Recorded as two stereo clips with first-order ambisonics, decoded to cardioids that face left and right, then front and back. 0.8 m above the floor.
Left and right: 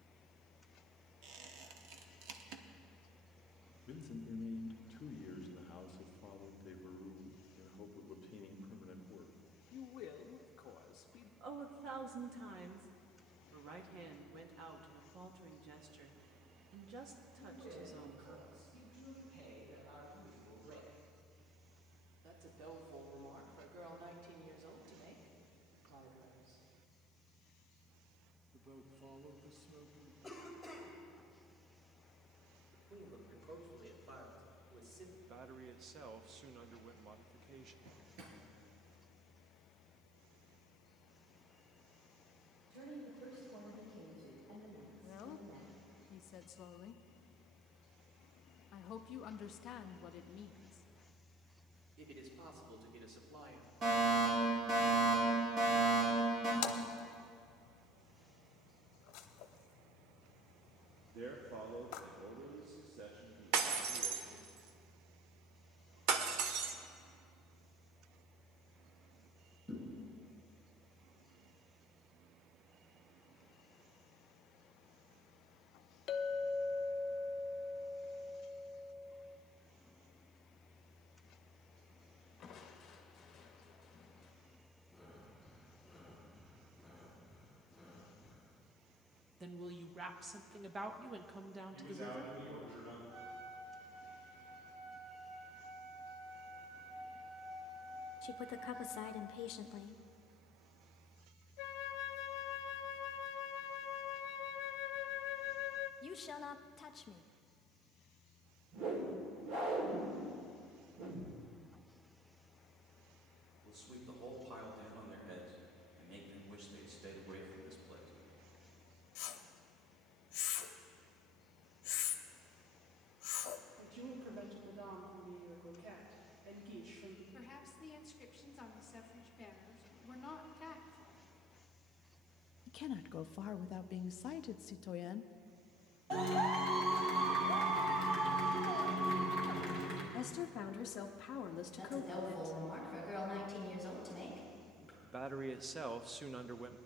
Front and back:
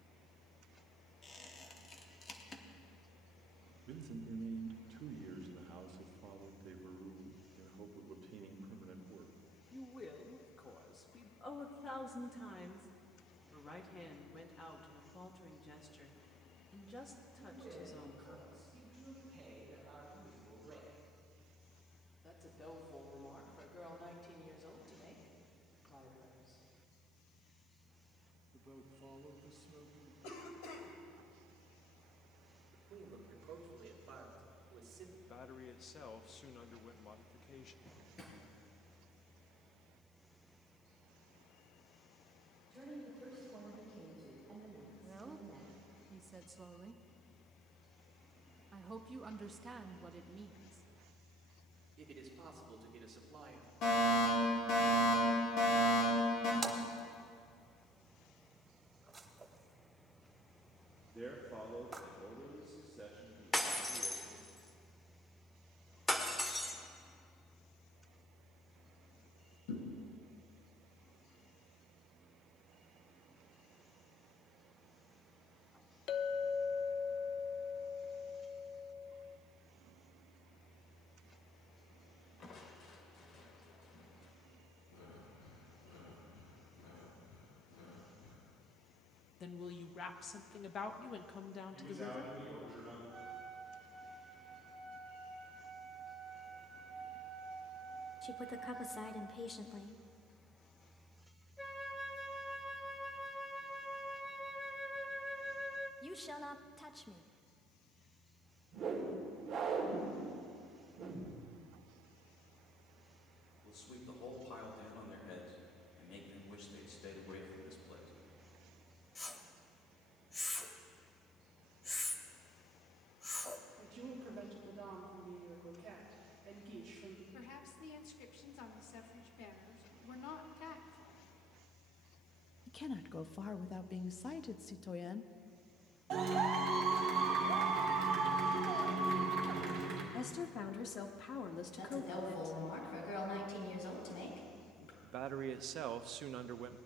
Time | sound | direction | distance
1.2 | a squeak | 70° right | 1.0 m
3.9 | a man speaking | 140° left | 1.2 m
9.7 | a man speaking | 70° left | 0.7 m
11.4 | a woman speaking | 70° right | 1.4 m
17.4 | a man speaking | 125° right | 3 m
22.2 | a woman speaking | 80° right | 2.5 m
28.5 | a woman speaking | 115° right | 1.1 m
30.2 | a cough | 5° right | 3.5 m
32.7 | a man speaking | 145° right | 2 m
35.2 | a man speaking | 50° right | 0.7 m
37.9 | a drawer | 80° right | 3.5 m
42.7 | a woman speaking | 95° right | 3.5 m
45.0 | a woman speaking | 115° left | 0.7 m
52.0 | a man speaking | 130° right | 2 m
53.8 | a fire alarm | 45° right | 5.5 m
56.6 | a splash | 105° left | 0.9 m
61.1 | a man speaking | 100° right | 1.4 m
63.5 | breaking glass | 85° right | 1.0 m
69.7 | a thud | straight ahead | 3.5 m
76.1 | a clink | 40° left | 0.7 m
82.4 | crushing | 45° left | 1.2 m
84.9 | breathing | 5° left | 5 m
89.4 | a woman speaking | 35° right | 0.8 m
91.7 | a man speaking | 100° right | 6 m
93.1 | a trumpet | 100° right | 4.5 m
98.2 | a woman speaking | 75° left | 0.8 m
101.6 | a flute | 90° left | 0.6 m
106.0 | a woman speaking | 85° left | 0.5 m
108.7 | a whoosh | 125° right | 2 m
113.6 | a man speaking | 40° right | 3.5 m
119.2 | a whoosh | 80° left | 0.8 m
123.8 | a woman speaking | 120° right | 1.6 m
127.3 | a woman speaking | 15° left | 1.4 m
132.7 | a woman speaking | 65° left | 0.5 m
136.1 | a clap | 135° right | 2.5 m
140.1 | a woman speaking | 50° left | 0.7 m
141.8 | a woman speaking | straight ahead | 4.5 m
145.0 | a man speaking | 160° right | 0.5 m